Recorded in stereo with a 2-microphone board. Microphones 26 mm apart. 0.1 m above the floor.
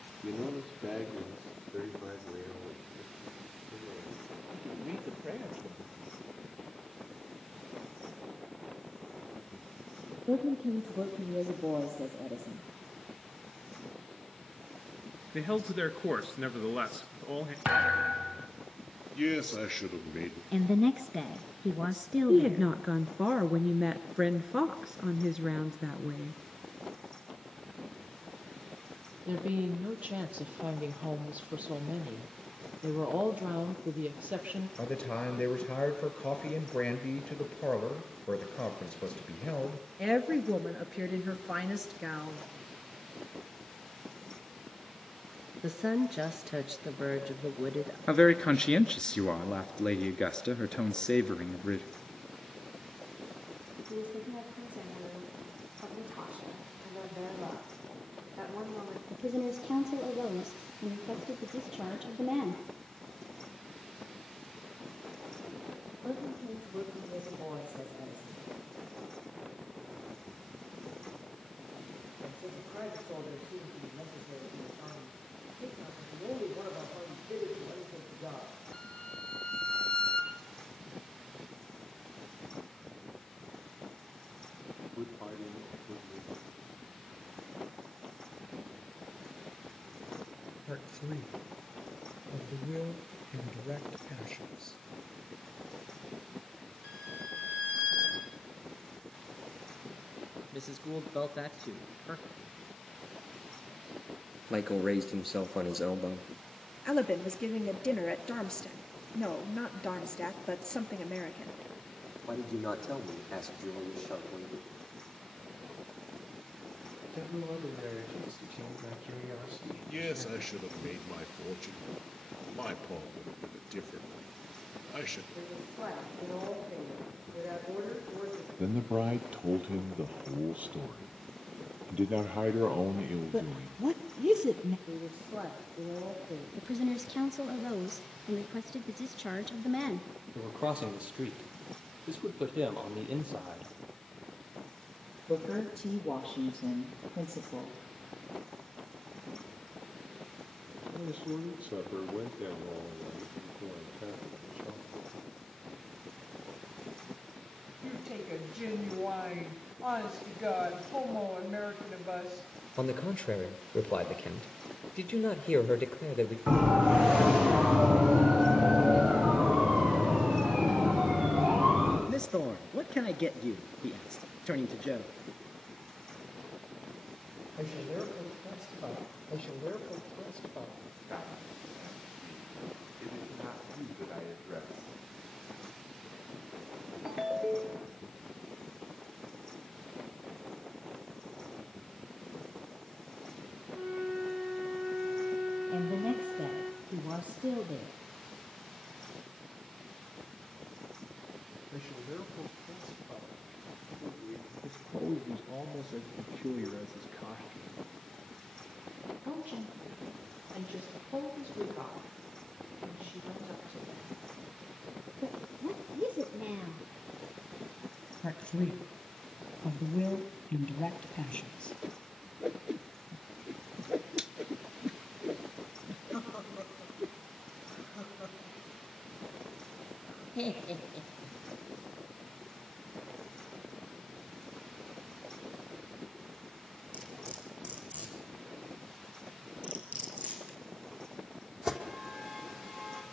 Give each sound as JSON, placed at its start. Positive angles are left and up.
{"t": 0.2, "sound": "a man speaking", "side_deg": -15, "distance_m": 2.5}
{"t": 4.5, "sound": "a man speaking", "side_deg": -30, "distance_m": 2.5}
{"t": 10.3, "sound": "a woman speaking", "side_deg": -25, "distance_m": 3.0}
{"t": 15.3, "sound": "a man speaking", "side_deg": 0, "distance_m": 1.2}
{"t": 17.6, "sound": "a thud", "side_deg": -55, "distance_m": 3.0}
{"t": 19.1, "sound": "a man speaking", "side_deg": 5, "distance_m": 1.4}
{"t": 20.5, "sound": "a woman speaking", "side_deg": -5, "distance_m": 1.1}
{"t": 22.3, "sound": "a woman speaking", "side_deg": -20, "distance_m": 1.1}
{"t": 29.3, "sound": "a woman speaking", "side_deg": -60, "distance_m": 3.0}
{"t": 34.8, "sound": "a man speaking", "side_deg": 35, "distance_m": 1.9}
{"t": 40.0, "sound": "a woman speaking", "side_deg": -15, "distance_m": 1.9}
{"t": 45.6, "sound": "a woman speaking", "side_deg": -20, "distance_m": 1.6}
{"t": 48.1, "sound": "a man speaking", "side_deg": 25, "distance_m": 1.2}
{"t": 53.9, "sound": "a woman speaking", "side_deg": -75, "distance_m": 5.5}
{"t": 59.1, "sound": "a woman speaking", "side_deg": -25, "distance_m": 2.5}
{"t": 66.0, "sound": "a woman speaking", "side_deg": -65, "distance_m": 8.5}
{"t": 72.2, "sound": "a man speaking", "side_deg": -70, "distance_m": 9.5}
{"t": 78.7, "sound": "a violin", "side_deg": 35, "distance_m": 4.5}
{"t": 84.9, "sound": "a man speaking", "side_deg": -20, "distance_m": 3.0}
{"t": 90.7, "sound": "a man speaking", "side_deg": 25, "distance_m": 1.5}
{"t": 96.8, "sound": "a violin", "side_deg": -80, "distance_m": 10.0}
{"t": 100.5, "sound": "a man speaking", "side_deg": 10, "distance_m": 1.3}
{"t": 104.5, "sound": "a man speaking", "side_deg": -10, "distance_m": 1.5}
{"t": 106.8, "sound": "a woman speaking", "side_deg": 25, "distance_m": 1.7}
{"t": 112.3, "sound": "a man speaking", "side_deg": 10, "distance_m": 5.5}
{"t": 117.1, "sound": "a man speaking", "side_deg": -75, "distance_m": 8.0}
{"t": 119.9, "sound": "a man speaking", "side_deg": 5, "distance_m": 1.9}
{"t": 125.3, "sound": "a woman speaking", "side_deg": -65, "distance_m": 8.0}
{"t": 128.6, "sound": "a man speaking", "side_deg": -60, "distance_m": 2.0}
{"t": 133.3, "sound": "a woman speaking", "side_deg": -25, "distance_m": 2.0}
{"t": 134.9, "sound": "a woman speaking", "side_deg": -65, "distance_m": 4.0}
{"t": 136.6, "sound": "a woman speaking", "side_deg": 0, "distance_m": 1.8}
{"t": 140.3, "sound": "a man speaking", "side_deg": -50, "distance_m": 3.5}
{"t": 145.3, "sound": "a woman speaking", "side_deg": 5, "distance_m": 3.5}
{"t": 150.9, "sound": "a man speaking", "side_deg": -55, "distance_m": 3.0}
{"t": 157.8, "sound": "a woman speaking", "side_deg": -20, "distance_m": 6.5}
{"t": 162.8, "sound": "a man speaking", "side_deg": 35, "distance_m": 2.0}
{"t": 166.5, "sound": "a siren", "side_deg": -75, "distance_m": 8.0}
{"t": 172.1, "sound": "a man speaking", "side_deg": 25, "distance_m": 1.3}
{"t": 177.6, "sound": "a man speaking", "side_deg": -25, "distance_m": 7.0}
{"t": 179.3, "sound": "a man speaking", "side_deg": 25, "distance_m": 3.5}
{"t": 181.1, "sound": "a man speaking", "side_deg": -50, "distance_m": 7.0}
{"t": 187.1, "sound": "a ringtone", "side_deg": -25, "distance_m": 0.7}
{"t": 193.7, "sound": "a flute", "side_deg": -35, "distance_m": 4.5}
{"t": 195.7, "sound": "a woman speaking", "side_deg": -65, "distance_m": 2.5}
{"t": 201.7, "sound": "a man speaking", "side_deg": -25, "distance_m": 5.5}
{"t": 204.6, "sound": "a man speaking", "side_deg": -10, "distance_m": 1.6}
{"t": 209.2, "sound": "a woman speaking", "side_deg": -65, "distance_m": 8.5}
{"t": 215.2, "sound": "a woman speaking", "side_deg": -55, "distance_m": 2.5}
{"t": 218.2, "sound": "a man speaking", "side_deg": 40, "distance_m": 2.5}
{"t": 221.8, "sound": "a whoosh", "side_deg": -30, "distance_m": 0.6}
{"t": 226.1, "sound": "laughter", "side_deg": 25, "distance_m": 5.0}
{"t": 230.3, "sound": "laughter", "side_deg": 40, "distance_m": 4.0}
{"t": 236.9, "sound": "cutlery clinking", "side_deg": -60, "distance_m": 4.0}
{"t": 241.7, "sound": "an alarm", "side_deg": -25, "distance_m": 4.0}